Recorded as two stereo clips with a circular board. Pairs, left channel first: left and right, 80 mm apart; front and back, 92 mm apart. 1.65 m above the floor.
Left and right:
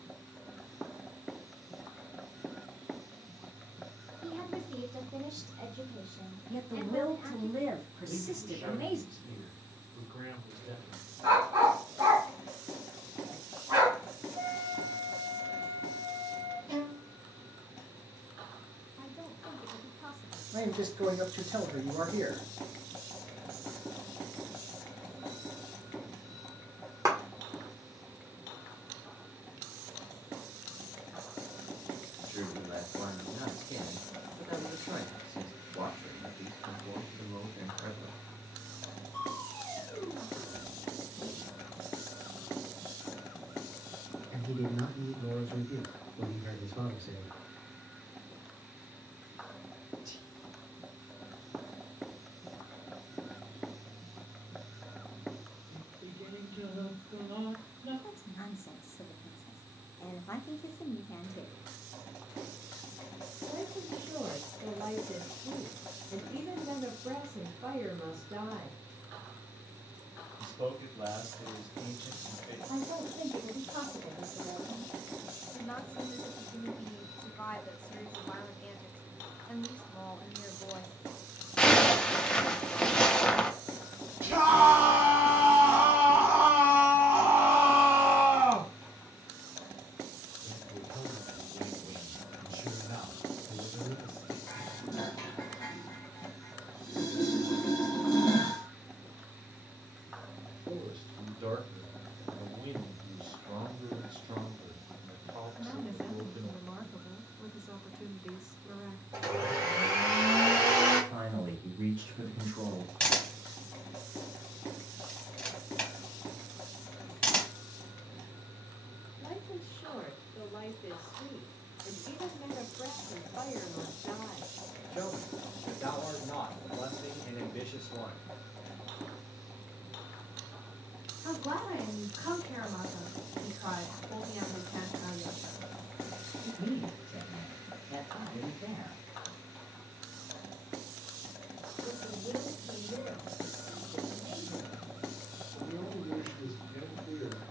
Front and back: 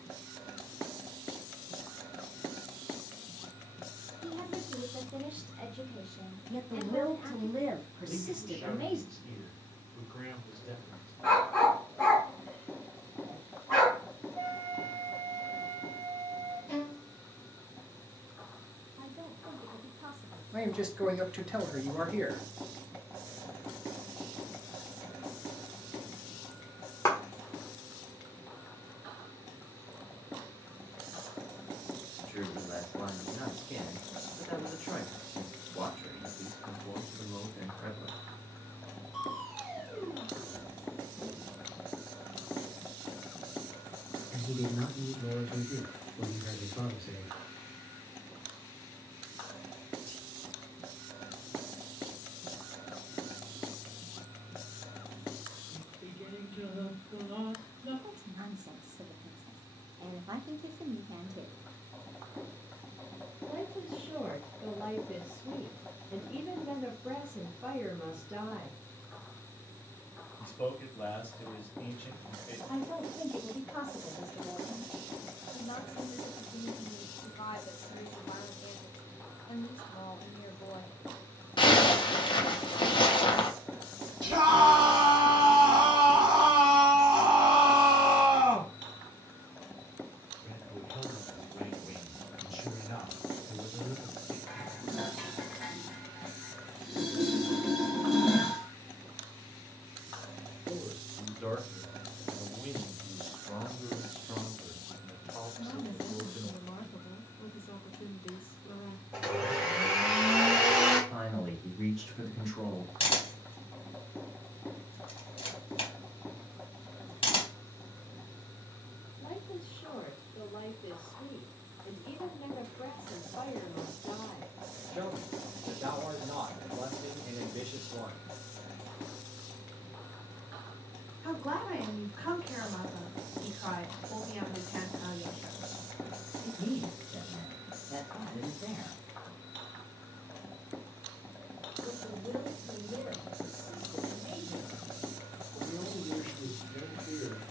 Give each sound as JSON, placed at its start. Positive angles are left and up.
{"t": 4.2, "sound": "a woman speaking", "azimuth_deg": -175, "distance_m": 0.8}
{"t": 6.5, "sound": "a woman speaking", "azimuth_deg": -135, "distance_m": 1.2}
{"t": 8.0, "sound": "a man speaking", "azimuth_deg": -80, "distance_m": 1.3}
{"t": 11.2, "sound": "a dog barking", "azimuth_deg": -80, "distance_m": 2.0}
{"t": 14.3, "sound": "a flute", "azimuth_deg": -80, "distance_m": 2.0}
{"t": 16.7, "sound": "a violin", "azimuth_deg": -60, "distance_m": 1.7}
{"t": 19.0, "sound": "a woman speaking", "azimuth_deg": -175, "distance_m": 0.6}
{"t": 20.5, "sound": "a man speaking", "azimuth_deg": -100, "distance_m": 0.7}
{"t": 27.1, "sound": "a clap", "azimuth_deg": -55, "distance_m": 0.9}
{"t": 32.3, "sound": "a man speaking", "azimuth_deg": -90, "distance_m": 1.8}
{"t": 39.1, "sound": "crushing", "azimuth_deg": 100, "distance_m": 0.9}
{"t": 44.3, "sound": "a man speaking", "azimuth_deg": -95, "distance_m": 2.0}
{"t": 50.0, "sound": "whispering", "azimuth_deg": -60, "distance_m": 1.1}
{"t": 55.7, "sound": "singing", "azimuth_deg": -115, "distance_m": 2.5}
{"t": 58.0, "sound": "a woman speaking", "azimuth_deg": 140, "distance_m": 0.6}
{"t": 63.5, "sound": "a woman speaking", "azimuth_deg": -110, "distance_m": 0.7}
{"t": 70.4, "sound": "a man speaking", "azimuth_deg": -70, "distance_m": 1.4}
{"t": 72.7, "sound": "a woman speaking", "azimuth_deg": -95, "distance_m": 2.5}
{"t": 75.5, "sound": "a woman speaking", "azimuth_deg": 15, "distance_m": 0.6}
{"t": 81.6, "sound": "a zipper", "azimuth_deg": 15, "distance_m": 0.6}
{"t": 84.2, "sound": "a scream", "azimuth_deg": -145, "distance_m": 1.1}
{"t": 90.4, "sound": "a man speaking", "azimuth_deg": -90, "distance_m": 2.0}
{"t": 94.5, "sound": "dishes clattering", "azimuth_deg": 95, "distance_m": 1.0}
{"t": 100.5, "sound": "a man speaking", "azimuth_deg": -95, "distance_m": 0.9}
{"t": 105.5, "sound": "a woman speaking", "azimuth_deg": -5, "distance_m": 0.6}
{"t": 109.1, "sound": "a blender", "azimuth_deg": -105, "distance_m": 1.4}
{"t": 111.1, "sound": "a man speaking", "azimuth_deg": -90, "distance_m": 1.3}
{"t": 113.0, "sound": "a camera shutter", "azimuth_deg": 15, "distance_m": 0.9}
{"t": 119.2, "sound": "a woman speaking", "azimuth_deg": 30, "distance_m": 0.8}
{"t": 124.9, "sound": "a man speaking", "azimuth_deg": 155, "distance_m": 0.7}
{"t": 131.2, "sound": "a woman speaking", "azimuth_deg": -100, "distance_m": 1.7}
{"t": 136.4, "sound": "a man speaking", "azimuth_deg": -85, "distance_m": 1.7}
{"t": 141.8, "sound": "a woman speaking", "azimuth_deg": -120, "distance_m": 1.2}
{"t": 145.5, "sound": "a man speaking", "azimuth_deg": -85, "distance_m": 2.5}